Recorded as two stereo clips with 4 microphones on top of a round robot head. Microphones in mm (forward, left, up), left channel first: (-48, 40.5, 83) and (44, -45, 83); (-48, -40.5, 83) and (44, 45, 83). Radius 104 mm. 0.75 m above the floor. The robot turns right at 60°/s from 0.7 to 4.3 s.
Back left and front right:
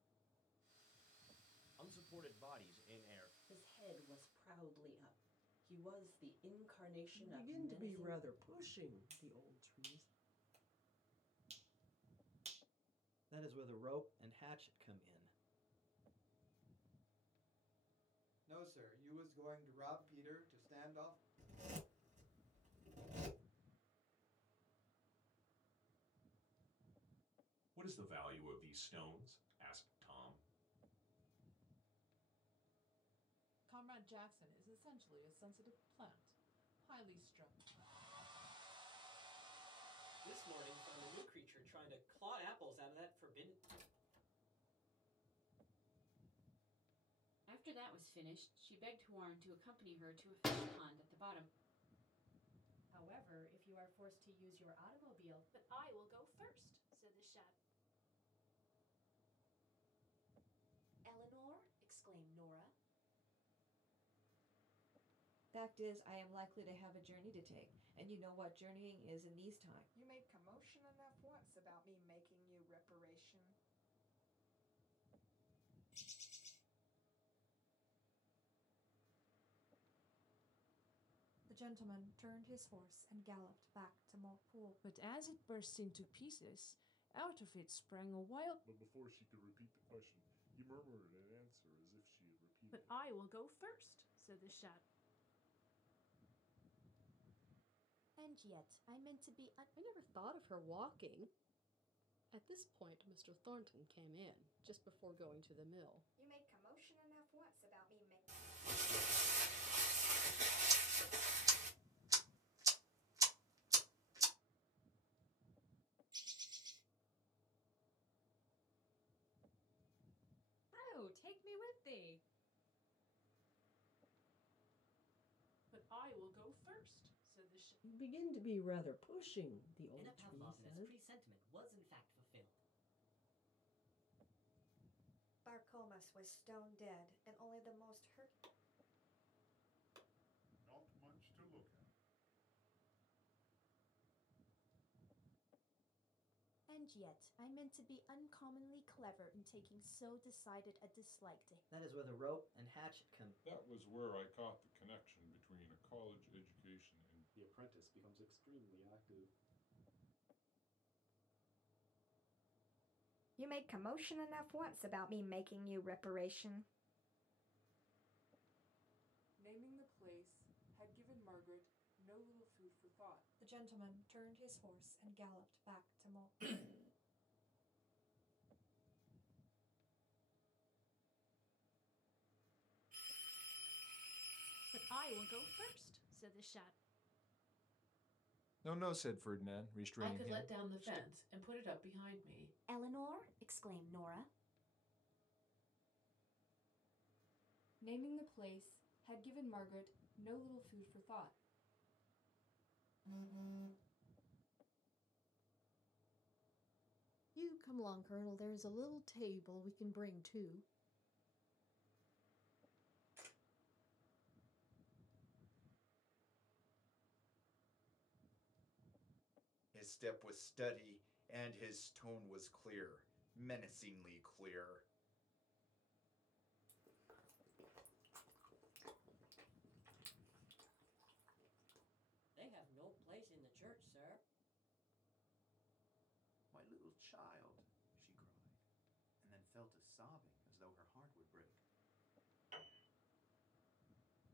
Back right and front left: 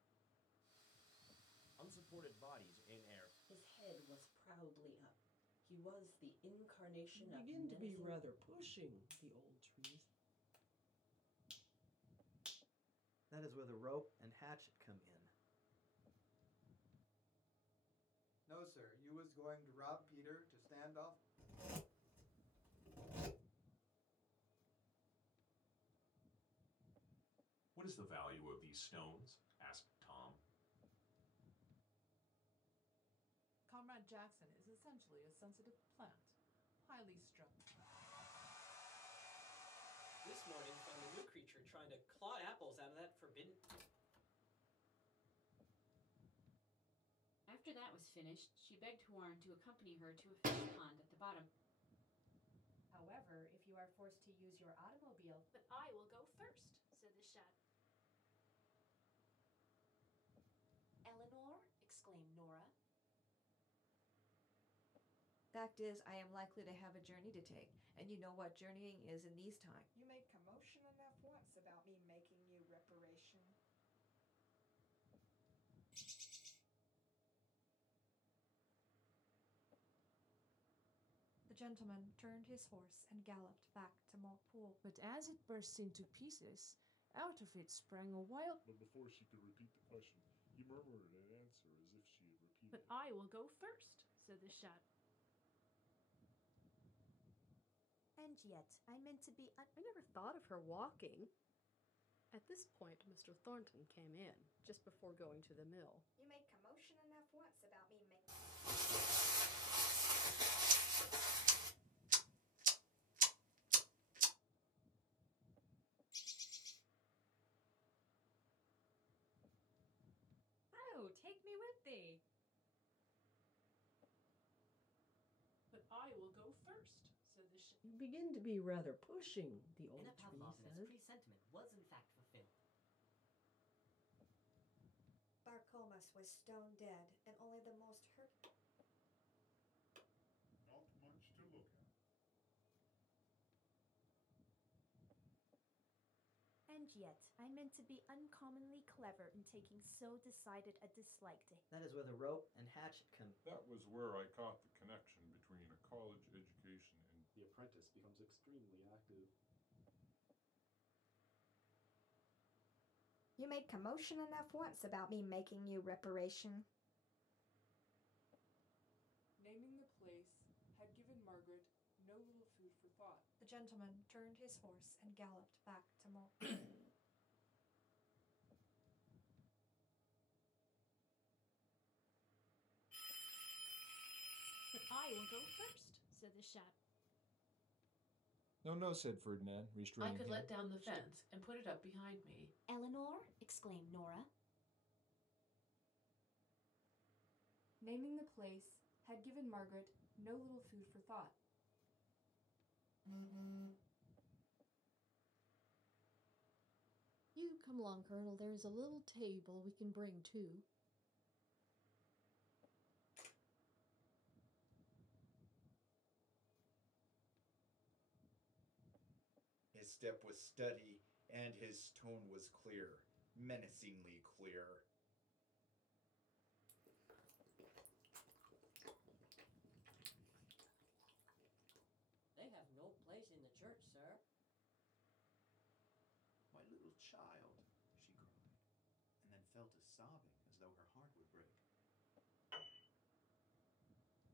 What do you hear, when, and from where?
1.8 s a man speaking: 170° right, 0.9 m; by 3.4 s 75° right, 0.9 m
3.5 s a woman speaking: 175° right, 1.7 m; by 8.2 s 125° right, 1.7 m
7.2 s a woman speaking: 20° left, 0.8 m
9.1 s a finger snap: 40° right, 1.3 m
13.3 s a man speaking: 20° right, 0.6 m
18.5 s a man speaking: 65° right, 1.7 m
21.4 s a zipper: 35° right, 2.0 m
27.8 s a man speaking: 80° right, 1.9 m
33.7 s a woman speaking: 20° right, 1.2 m
37.6 s a hair dryer: 80° right, 1.1 m
40.2 s a man speaking: 50° right, 2 m
43.6 s tearing paper: 55° right, 2.5 m
47.5 s a woman speaking: 85° right, 1.6 m
50.4 s a door slam: 50° left, 0.9 m
52.9 s a woman speaking: 35° right, 1.9 m
55.5 s a woman speaking: 50° right, 2 m
61.0 s a woman speaking: 40° right, 2.0 m
65.5 s a woman speaking: 50° right, 0.7 m
70.0 s a woman speaking: 15° left, 1.6 m
75.9 s a bird: 135° left, 1.5 m
81.5 s a woman speaking: 30° right, 0.7 m
84.8 s a woman speaking: 95° left, 0.5 m
88.7 s a man speaking: 105° right, 0.8 m
92.7 s a woman speaking: 100° left, 0.5 m
98.2 s a woman speaking: 80° right, 0.5 m
99.8 s a woman speaking: 70° right, 0.5 m
106.2 s a woman speaking: 50° right, 2 m
108.3 s crumpling: 15° right, 1.4 m
110.7 s ticking: 25° left, 0.8 m
116.1 s a bird: 85° right, 0.7 m
120.7 s a woman speaking: 100° left, 0.7 m
125.7 s a woman speaking: 5° left, 1.7 m
127.8 s a woman speaking: 145° left, 0.6 m
130.0 s a man speaking: 75° right, 1.5 m
135.4 s a woman speaking: 145° right, 1.4 m
138.4 s chopping: 20° left, 1.6 m
140.6 s a man speaking: 115° right, 2.0 m
146.7 s a woman speaking: 110° left, 0.8 m
151.7 s a man speaking: 85° right, 1.3 m
153.4 s a man speaking: 110° left, 1.1 m
157.3 s a man speaking: straight ahead, 1.4 m
163.4 s a woman speaking: 110° right, 0.6 m
169.4 s a woman speaking: 110° right, 1.5 m
173.4 s a woman speaking: 55° right, 1.2 m
176.4 s throat clearing: 65° right, 1.9 m
182.9 s a phone ringing: 55° right, 1.9 m
184.7 s a woman speaking: 135° right, 0.6 m
188.6 s a man speaking: 50° left, 0.5 m
190.0 s a woman speaking: 55° right, 2 m
192.7 s a woman speaking: 110° right, 0.8 m
197.8 s a woman speaking: 105° left, 1.3 m
203.1 s a phone buzzing: straight ahead, 1.5 m
207.4 s a woman speaking: 85° left, 0.6 m
213.2 s a camera shutter: 115° right, 1.3 m
219.7 s a man speaking: 50° left, 1.2 m
226.7 s chewing: 30° left, 0.6 m
232.4 s a man speaking: 10° right, 1.3 m
236.5 s a man speaking: 120° right, 1.3 m
242.5 s a piano: 30° right, 1.6 m